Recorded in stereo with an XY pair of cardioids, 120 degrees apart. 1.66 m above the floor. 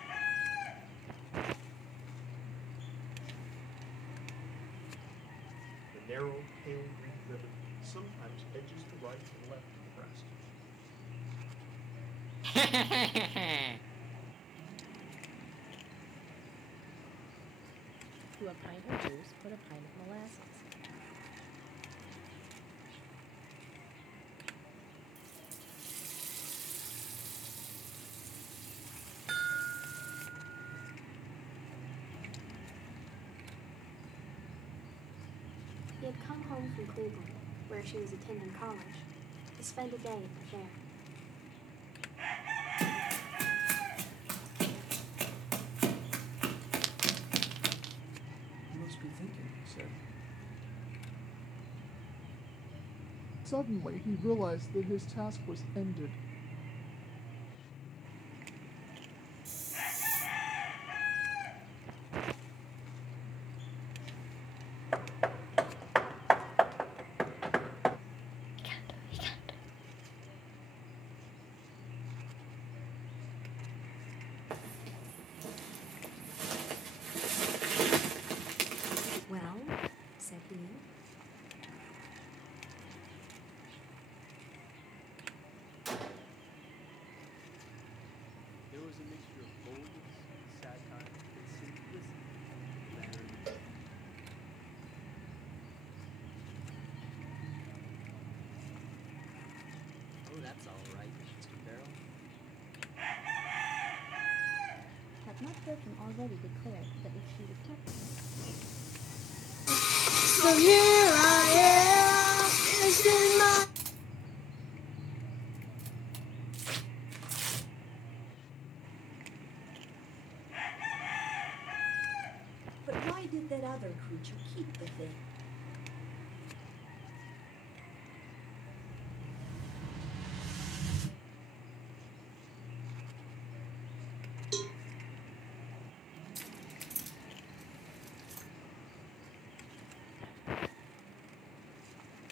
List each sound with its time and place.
5.9 s a man speaking: 50° right, 4.5 m; by 10.3 s 45° right, 7 m
12.4 s laughter: 25° right, 0.6 m
18.4 s a woman speaking: 50° right, 0.7 m
25.1 s a running tap: 45° right, 2.5 m
29.3 s a chime: 45° right, 4 m
36.0 s a woman speaking: 40° right, 4.5 m
42.8 s running footsteps: 50° right, 5.5 m
46.8 s a pop: 60° right, 1.4 m
48.7 s a man speaking: 40° right, 3.5 m
53.5 s a woman speaking: 10° left, 0.7 m
59.5 s a hiss: 35° right, 5 m
64.9 s hammering: 5° right, 1.3 m
68.6 s whispering: 65° left, 2.5 m
74.5 s footsteps: 70° right, 6 m
79.3 s a woman speaking: 10° left, 2 m
85.8 s a gunshot: 25° right, 2.5 m
88.7 s a man speaking: 25° left, 2 m
93.5 s a cowbell: 70° right, 5.5 m
100.3 s a man speaking: 20° right, 3 m
105.3 s a woman speaking: straight ahead, 1.2 m
107.9 s singing: 50° left, 1.0 m
113.8 s a camera shutter: 55° right, 5.5 m
116.5 s tearing paper: 30° right, 1.8 m
122.9 s a woman speaking: 55° right, 7 m
128.7 s an explosion: 65° right, 5.5 m
134.5 s a cowbell: 40° right, 4 m
136.3 s keys jangling: 20° right, 2.5 m